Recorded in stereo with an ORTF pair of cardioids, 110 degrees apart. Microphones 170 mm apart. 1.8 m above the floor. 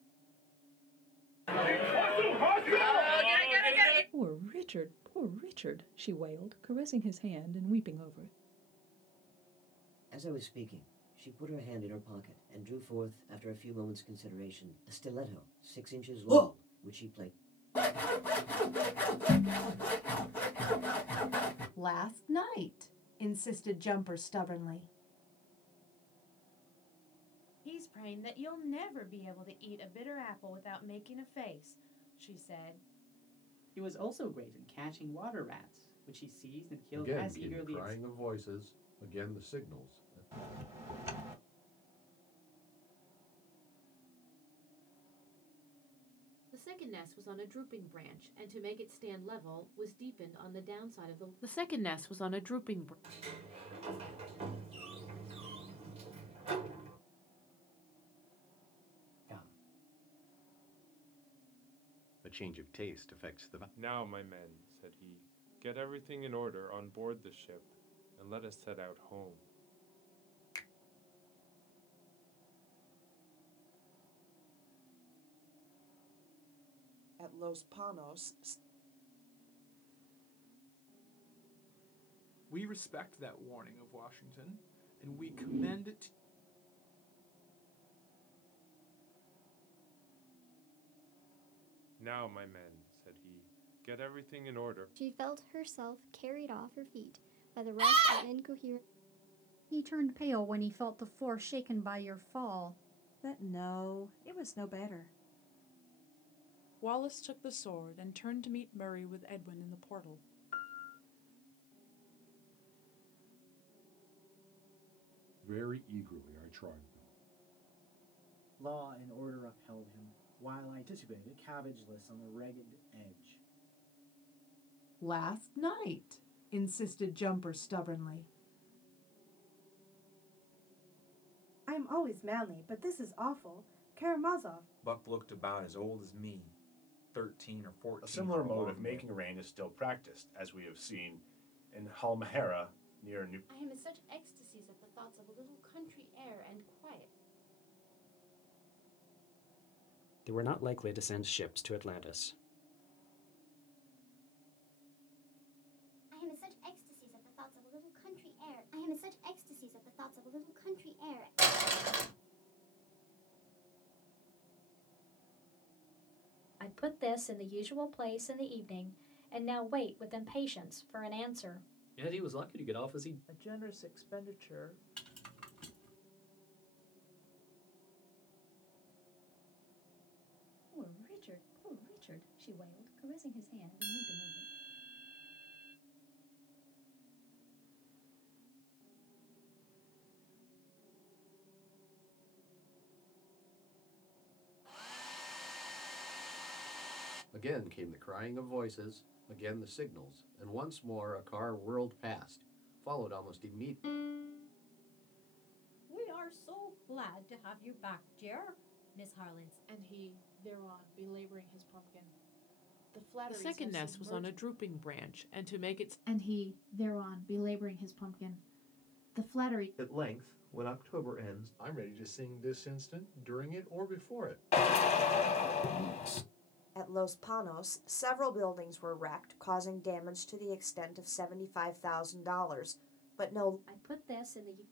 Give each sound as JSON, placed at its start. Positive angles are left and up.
{"t": 1.5, "sound": "a shout", "azimuth_deg": 15, "distance_m": 1.8}
{"t": 4.1, "sound": "a woman speaking", "azimuth_deg": -40, "distance_m": 0.6}
{"t": 10.1, "sound": "a man speaking", "azimuth_deg": -20, "distance_m": 1.8}
{"t": 16.3, "sound": "a shout", "azimuth_deg": 20, "distance_m": 1.8}
{"t": 17.8, "sound": "scissors", "azimuth_deg": 10, "distance_m": 2.0}
{"t": 21.8, "sound": "a woman speaking", "azimuth_deg": 30, "distance_m": 1.2}
{"t": 27.6, "sound": "a woman speaking", "azimuth_deg": 45, "distance_m": 1.0}
{"t": 33.8, "sound": "a man speaking", "azimuth_deg": -5, "distance_m": 1.3}
{"t": 37.0, "sound": "a man speaking", "azimuth_deg": 15, "distance_m": 1.3}
{"t": 40.3, "sound": "a bell", "azimuth_deg": -15, "distance_m": 2.5}
{"t": 46.5, "sound": "a woman speaking", "azimuth_deg": -55, "distance_m": 1.0}
{"t": 51.4, "sound": "a woman speaking", "azimuth_deg": 10, "distance_m": 0.8}
{"t": 53.0, "sound": "a sliding door", "azimuth_deg": -40, "distance_m": 1.3}
{"t": 59.3, "sound": "a man speaking", "azimuth_deg": -25, "distance_m": 1.7}
{"t": 62.2, "sound": "a man speaking", "azimuth_deg": 10, "distance_m": 0.8}
{"t": 63.8, "sound": "a man speaking", "azimuth_deg": -40, "distance_m": 0.6}
{"t": 70.5, "sound": "a finger snap", "azimuth_deg": 25, "distance_m": 1.0}
{"t": 77.2, "sound": "a woman speaking", "azimuth_deg": -35, "distance_m": 0.9}
{"t": 82.5, "sound": "a man speaking", "azimuth_deg": 10, "distance_m": 0.9}
{"t": 85.1, "sound": "a whoosh", "azimuth_deg": -40, "distance_m": 1.0}
{"t": 92.0, "sound": "a man speaking", "azimuth_deg": -65, "distance_m": 0.7}
{"t": 95.0, "sound": "a woman speaking", "azimuth_deg": -55, "distance_m": 0.5}
{"t": 97.8, "sound": "a scream", "azimuth_deg": -35, "distance_m": 1.7}
{"t": 99.7, "sound": "a woman speaking", "azimuth_deg": -15, "distance_m": 0.8}
{"t": 103.2, "sound": "a woman speaking", "azimuth_deg": 15, "distance_m": 0.6}
{"t": 106.8, "sound": "a woman speaking", "azimuth_deg": 55, "distance_m": 0.6}
{"t": 110.5, "sound": "a piano", "azimuth_deg": 45, "distance_m": 0.5}
{"t": 115.4, "sound": "a man speaking", "azimuth_deg": -55, "distance_m": 0.7}
{"t": 118.6, "sound": "a man speaking", "azimuth_deg": -25, "distance_m": 2.0}
{"t": 125.0, "sound": "a woman speaking", "azimuth_deg": 30, "distance_m": 1.3}
{"t": 131.7, "sound": "a woman speaking", "azimuth_deg": -15, "distance_m": 1.5}
{"t": 134.8, "sound": "a man speaking", "azimuth_deg": 20, "distance_m": 1.1}
{"t": 138.0, "sound": "a man speaking", "azimuth_deg": 5, "distance_m": 2.0}
{"t": 143.5, "sound": "a woman speaking", "azimuth_deg": -30, "distance_m": 1.6}
{"t": 150.3, "sound": "a man speaking", "azimuth_deg": 40, "distance_m": 0.6}
{"t": 156.1, "sound": "a woman speaking", "azimuth_deg": 5, "distance_m": 2.5}
{"t": 158.7, "sound": "a woman speaking", "azimuth_deg": -20, "distance_m": 1.7}
{"t": 161.4, "sound": "crumpling", "azimuth_deg": -15, "distance_m": 2.5}
{"t": 166.6, "sound": "a woman speaking", "azimuth_deg": 0, "distance_m": 2.0}
{"t": 172.0, "sound": "a man speaking", "azimuth_deg": 5, "distance_m": 1.3}
{"t": 173.3, "sound": "a woman speaking", "azimuth_deg": 20, "distance_m": 1.2}
{"t": 175.0, "sound": "a rattle", "azimuth_deg": 5, "distance_m": 2.5}
{"t": 180.7, "sound": "a woman speaking", "azimuth_deg": -5, "distance_m": 2.5}
{"t": 183.8, "sound": "a bell", "azimuth_deg": -10, "distance_m": 1.3}
{"t": 194.7, "sound": "a hair dryer", "azimuth_deg": 0, "distance_m": 0.7}
{"t": 197.3, "sound": "a man speaking", "azimuth_deg": 0, "distance_m": 1.5}
{"t": 203.8, "sound": "a piano", "azimuth_deg": 40, "distance_m": 1.1}
{"t": 205.9, "sound": "a woman speaking", "azimuth_deg": 45, "distance_m": 0.9}
{"t": 209.7, "sound": "a woman speaking", "azimuth_deg": -35, "distance_m": 1.3}
{"t": 213.3, "sound": "a woman speaking", "azimuth_deg": 50, "distance_m": 0.6}
{"t": 216.1, "sound": "a woman speaking", "azimuth_deg": 15, "distance_m": 2.0}
{"t": 219.8, "sound": "a man speaking", "azimuth_deg": 5, "distance_m": 1.3}
{"t": 221.6, "sound": "a man speaking", "azimuth_deg": -5, "distance_m": 2.5}
{"t": 224.5, "sound": "a drill", "azimuth_deg": 40, "distance_m": 1.0}
{"t": 226.8, "sound": "a woman speaking", "azimuth_deg": 20, "distance_m": 1.0}
{"t": 233.7, "sound": "a woman speaking", "azimuth_deg": -20, "distance_m": 1.5}